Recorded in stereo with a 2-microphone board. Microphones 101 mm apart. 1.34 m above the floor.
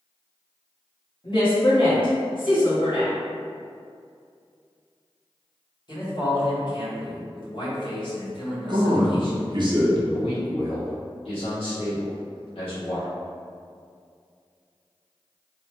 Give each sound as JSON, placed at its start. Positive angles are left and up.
{"t": 1.2, "sound": "a woman speaking", "side_deg": 55, "distance_m": 1.5}
{"t": 5.9, "sound": "a man speaking", "side_deg": 45, "distance_m": 1.3}
{"t": 8.7, "sound": "a man speaking", "side_deg": -50, "distance_m": 0.8}
{"t": 10.1, "sound": "a man speaking", "side_deg": 80, "distance_m": 0.7}